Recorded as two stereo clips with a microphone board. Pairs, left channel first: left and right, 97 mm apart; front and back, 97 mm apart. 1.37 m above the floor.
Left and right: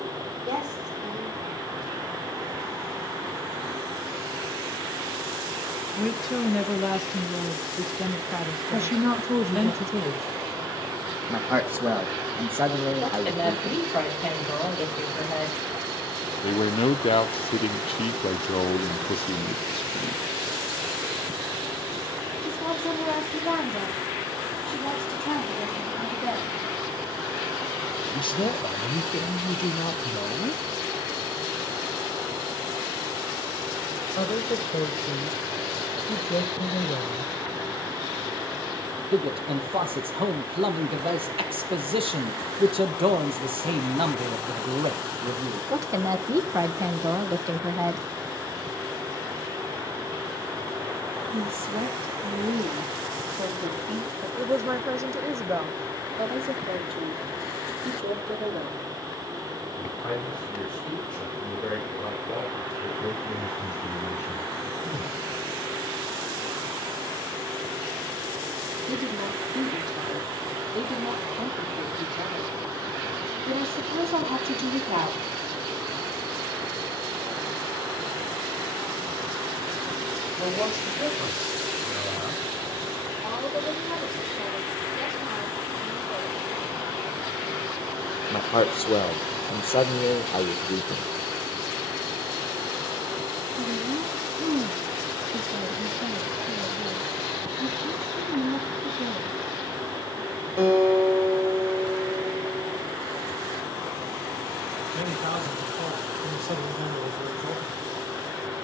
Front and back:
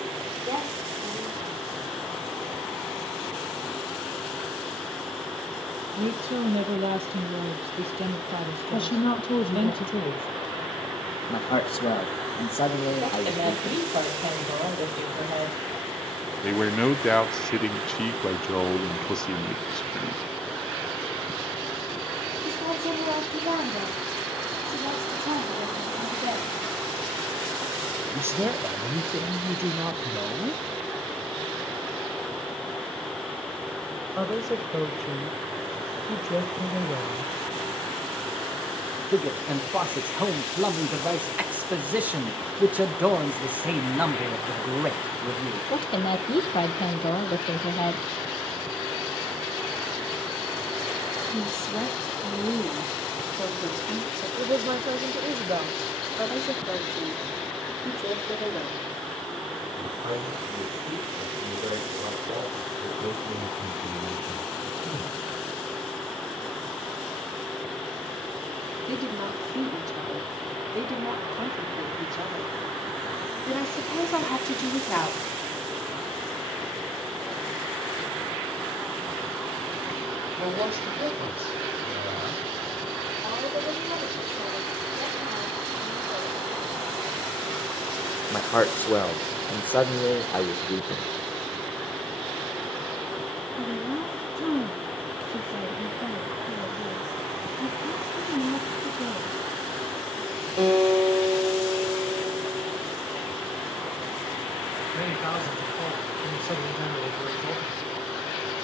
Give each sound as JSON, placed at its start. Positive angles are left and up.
{"t": 0.3, "sound": "a woman speaking", "azimuth_deg": -135, "distance_m": 4.0}
{"t": 6.0, "sound": "a woman speaking", "azimuth_deg": 180, "distance_m": 1.4}
{"t": 8.7, "sound": "a woman speaking", "azimuth_deg": -25, "distance_m": 1.5}
{"t": 11.3, "sound": "a man speaking", "azimuth_deg": -20, "distance_m": 1.6}
{"t": 13.0, "sound": "a woman speaking", "azimuth_deg": 175, "distance_m": 8.0}
{"t": 16.4, "sound": "a man speaking", "azimuth_deg": 85, "distance_m": 0.8}
{"t": 22.4, "sound": "a woman speaking", "azimuth_deg": 170, "distance_m": 4.0}
{"t": 28.1, "sound": "a man speaking", "azimuth_deg": 115, "distance_m": 1.0}
{"t": 34.2, "sound": "a woman speaking", "azimuth_deg": 100, "distance_m": 1.2}
{"t": 39.1, "sound": "a man speaking", "azimuth_deg": -105, "distance_m": 1.7}
{"t": 45.7, "sound": "a woman speaking", "azimuth_deg": -35, "distance_m": 1.0}
{"t": 51.3, "sound": "a woman speaking", "azimuth_deg": -85, "distance_m": 2.5}
{"t": 54.4, "sound": "a woman speaking", "azimuth_deg": -145, "distance_m": 0.7}
{"t": 56.2, "sound": "a woman speaking", "azimuth_deg": -90, "distance_m": 4.0}
{"t": 59.8, "sound": "a man speaking", "azimuth_deg": 170, "distance_m": 6.5}
{"t": 63.0, "sound": "a man speaking", "azimuth_deg": 155, "distance_m": 7.5}
{"t": 68.9, "sound": "a woman speaking", "azimuth_deg": -130, "distance_m": 4.0}
{"t": 73.5, "sound": "a woman speaking", "azimuth_deg": -80, "distance_m": 3.5}
{"t": 80.4, "sound": "a man speaking", "azimuth_deg": -170, "distance_m": 6.5}
{"t": 83.2, "sound": "a woman speaking", "azimuth_deg": 180, "distance_m": 6.0}
{"t": 88.3, "sound": "a man speaking", "azimuth_deg": 70, "distance_m": 0.9}
{"t": 93.6, "sound": "a woman speaking", "azimuth_deg": -90, "distance_m": 2.5}
{"t": 100.6, "sound": "a guitar", "azimuth_deg": -155, "distance_m": 2.5}
{"t": 104.9, "sound": "a man speaking", "azimuth_deg": -75, "distance_m": 3.5}